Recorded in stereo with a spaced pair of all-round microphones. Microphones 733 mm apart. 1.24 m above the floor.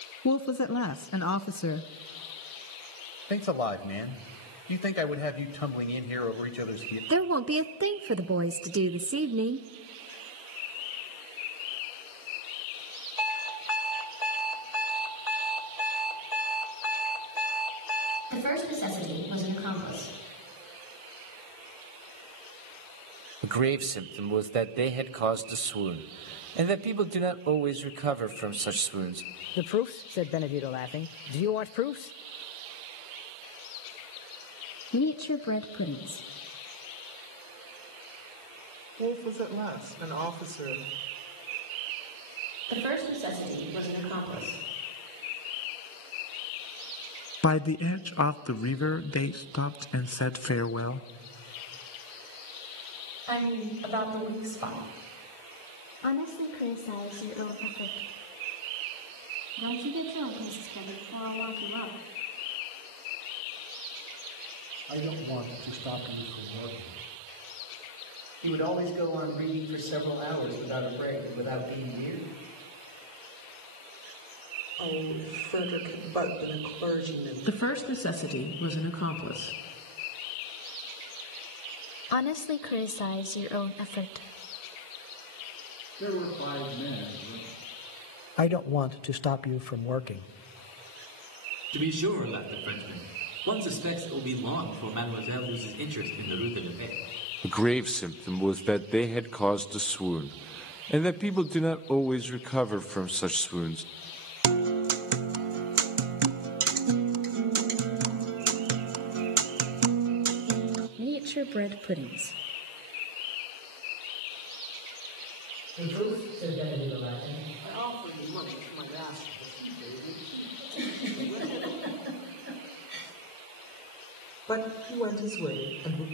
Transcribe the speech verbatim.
Wolf was at last an officer. Thanks alive, man. Do you think I would have you tumbling in here over each other's heads? There won't be a thing for the boys to do this evening. The first necessity was an accomplice. A grave symptom was that they had caused a swoon, and that people do not always recover from such swoons. The proofs? Said Benedetto, laughing. Do you want proofs? Miniature bread puddings. Wolf was at last an officer. The first necessity was an accomplice. By the edge of the river, they stopped and said farewell. I'm about the weak spot. Honestly criticize your own effort. Don't you get drunk, Missus Bennet, or I'll lock you up. I don't want to stop you from working. He would always go on reading for several hours without a break, without being weird. Oh, Frederick had but been a clergyman. The first necessity was an accomplice. Honestly criticize your own effort. There were five men. I don't want to stop you from working. To be sure, laughed the Frenchman. One suspects it will be long before Mademoiselle loses interest in the Rue de la Paix. The grave symptom was that they had caused a swoon, and that people do not always recover from such swoons. Miniature bread puddings. In proof, said Benedetto, laughing, I offer you money for my master. But he went his way and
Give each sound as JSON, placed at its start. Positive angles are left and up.
{"t": 0.2, "sound": "a woman speaking", "side_deg": 25, "distance_m": 0.5}
{"t": 3.3, "sound": "a man speaking", "side_deg": 50, "distance_m": 1.2}
{"t": 7.1, "sound": "a woman speaking", "side_deg": -20, "distance_m": 0.7}
{"t": 13.2, "sound": "an alarm clock", "side_deg": 60, "distance_m": 2.5}
{"t": 18.3, "sound": "a woman speaking", "side_deg": -25, "distance_m": 6.0}
{"t": 23.4, "sound": "a man speaking", "side_deg": -50, "distance_m": 0.8}
{"t": 29.6, "sound": "a man speaking", "side_deg": 70, "distance_m": 0.5}
{"t": 34.9, "sound": "a woman speaking", "side_deg": 25, "distance_m": 0.8}
{"t": 39.0, "sound": "a woman speaking", "side_deg": -80, "distance_m": 2.0}
{"t": 42.7, "sound": "a woman speaking", "side_deg": -60, "distance_m": 3.5}
{"t": 47.4, "sound": "a man speaking", "side_deg": 20, "distance_m": 0.7}
{"t": 53.3, "sound": "a woman speaking", "side_deg": 45, "distance_m": 6.0}
{"t": 56.0, "sound": "a woman speaking", "side_deg": 85, "distance_m": 1.9}
{"t": 59.6, "sound": "a woman speaking", "side_deg": -25, "distance_m": 3.0}
{"t": 64.9, "sound": "a man speaking", "side_deg": -45, "distance_m": 2.5}
{"t": 68.4, "sound": "a man speaking", "side_deg": -45, "distance_m": 4.5}
{"t": 74.8, "sound": "a woman speaking", "side_deg": -55, "distance_m": 3.5}
{"t": 77.5, "sound": "a woman speaking", "side_deg": 20, "distance_m": 1.5}
{"t": 82.1, "sound": "a woman speaking", "side_deg": 55, "distance_m": 0.9}
{"t": 86.0, "sound": "a man speaking", "side_deg": 15, "distance_m": 3.0}
{"t": 88.4, "sound": "a man speaking", "side_deg": 55, "distance_m": 0.7}
{"t": 91.7, "sound": "a man speaking", "side_deg": -25, "distance_m": 3.5}
{"t": 97.4, "sound": "a man speaking", "side_deg": 0, "distance_m": 0.6}
{"t": 104.4, "sound": "a guitar", "side_deg": -45, "distance_m": 0.7}
{"t": 111.0, "sound": "a woman speaking", "side_deg": -15, "distance_m": 0.8}
{"t": 115.8, "sound": "a man speaking", "side_deg": -75, "distance_m": 7.5}
{"t": 117.6, "sound": "a man speaking", "side_deg": -80, "distance_m": 4.0}
{"t": 120.6, "sound": "a giggle", "side_deg": -15, "distance_m": 5.5}
{"t": 124.5, "sound": "a woman speaking", "side_deg": 5, "distance_m": 4.0}